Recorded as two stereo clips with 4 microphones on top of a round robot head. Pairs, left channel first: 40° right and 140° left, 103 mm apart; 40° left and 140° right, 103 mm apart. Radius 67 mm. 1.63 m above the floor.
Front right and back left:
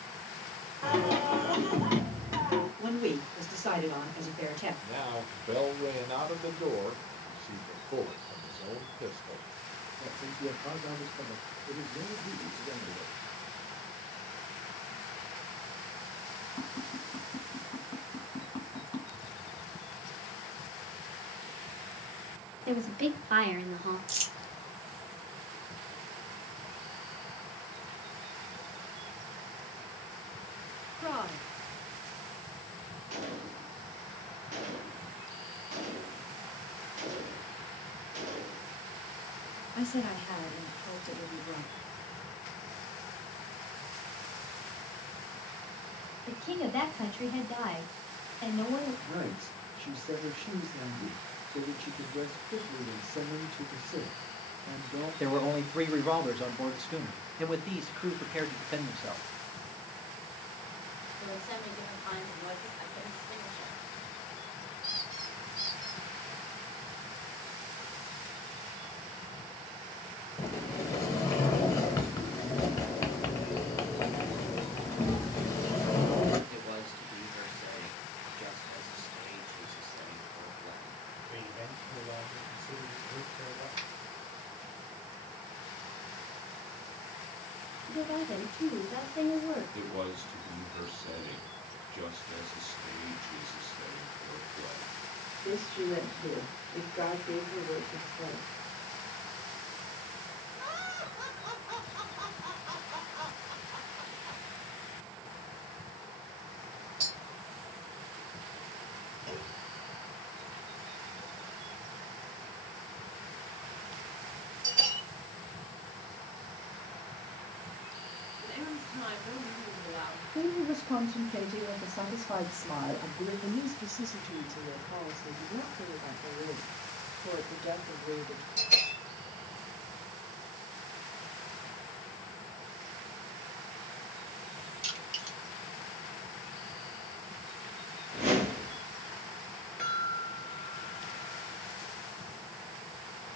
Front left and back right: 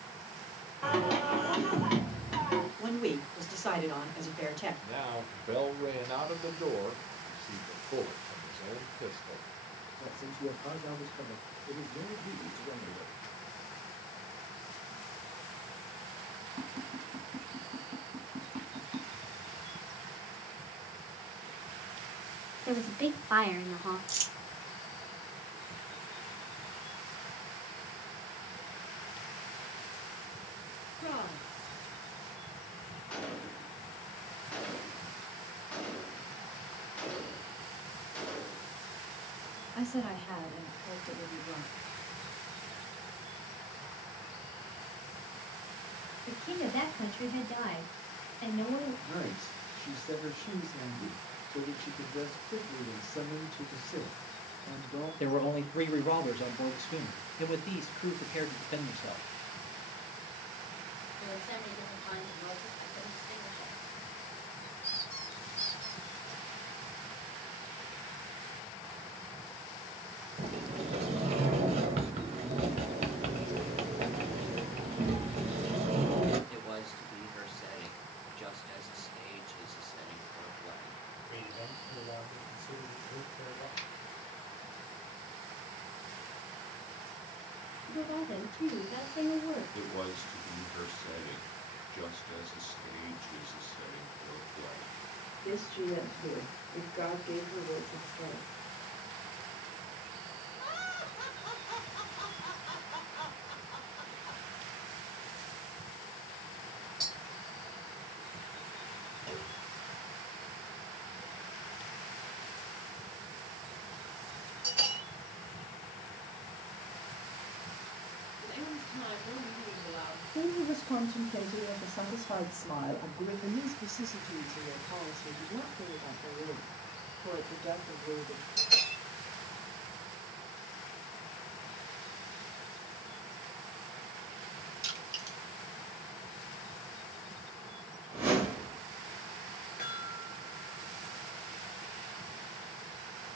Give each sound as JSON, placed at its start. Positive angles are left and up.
{"t": 0.8, "sound": "singing", "azimuth_deg": 145, "distance_m": 0.9}
{"t": 2.8, "sound": "a man speaking", "azimuth_deg": 130, "distance_m": 0.9}
{"t": 4.8, "sound": "a man speaking", "azimuth_deg": 175, "distance_m": 0.5}
{"t": 10.0, "sound": "a man speaking", "azimuth_deg": 80, "distance_m": 0.9}
{"t": 16.6, "sound": "tapping", "azimuth_deg": -95, "distance_m": 1.0}
{"t": 22.7, "sound": "a woman speaking", "azimuth_deg": 150, "distance_m": 0.6}
{"t": 24.1, "sound": "crumpling", "azimuth_deg": 165, "distance_m": 0.9}
{"t": 31.0, "sound": "a woman speaking", "azimuth_deg": 40, "distance_m": 0.6}
{"t": 33.1, "sound": "a gunshot", "azimuth_deg": 120, "distance_m": 0.6}
{"t": 39.8, "sound": "a woman speaking", "azimuth_deg": -45, "distance_m": 0.6}
{"t": 46.3, "sound": "a woman speaking", "azimuth_deg": 30, "distance_m": 1.4}
{"t": 49.0, "sound": "a woman speaking", "azimuth_deg": 95, "distance_m": 1.0}
{"t": 55.2, "sound": "a man speaking", "azimuth_deg": 55, "distance_m": 0.6}
{"t": 61.2, "sound": "a woman speaking", "azimuth_deg": 25, "distance_m": 1.3}
{"t": 64.8, "sound": "a squeak", "azimuth_deg": 105, "distance_m": 1.2}
{"t": 70.4, "sound": "a sliding door", "azimuth_deg": -105, "distance_m": 0.6}
{"t": 76.5, "sound": "a man speaking", "azimuth_deg": 135, "distance_m": 1.0}
{"t": 81.3, "sound": "a man speaking", "azimuth_deg": 85, "distance_m": 1.7}
{"t": 83.8, "sound": "a finger snap", "azimuth_deg": 85, "distance_m": 1.6}
{"t": 87.9, "sound": "a woman speaking", "azimuth_deg": 30, "distance_m": 0.8}
{"t": 89.7, "sound": "a man speaking", "azimuth_deg": 95, "distance_m": 1.1}
{"t": 95.5, "sound": "a woman speaking", "azimuth_deg": 30, "distance_m": 1.2}
{"t": 100.6, "sound": "laughter", "azimuth_deg": 80, "distance_m": 1.7}
{"t": 107.0, "sound": "tapping", "azimuth_deg": 135, "distance_m": 0.6}
{"t": 109.3, "sound": "a clunk", "azimuth_deg": 150, "distance_m": 0.9}
{"t": 114.6, "sound": "a bell", "azimuth_deg": 150, "distance_m": 0.7}
{"t": 118.4, "sound": "a woman speaking", "azimuth_deg": 60, "distance_m": 1.5}
{"t": 120.3, "sound": "a woman speaking", "azimuth_deg": 55, "distance_m": 0.6}
{"t": 123.4, "sound": "a woman speaking", "azimuth_deg": 160, "distance_m": 0.9}
{"t": 128.6, "sound": "a bell", "azimuth_deg": 130, "distance_m": 1.0}
{"t": 134.8, "sound": "crushing", "azimuth_deg": 165, "distance_m": 0.9}
{"t": 138.1, "sound": "a whoosh", "azimuth_deg": 150, "distance_m": 0.9}
{"t": 139.8, "sound": "a chime", "azimuth_deg": 45, "distance_m": 0.9}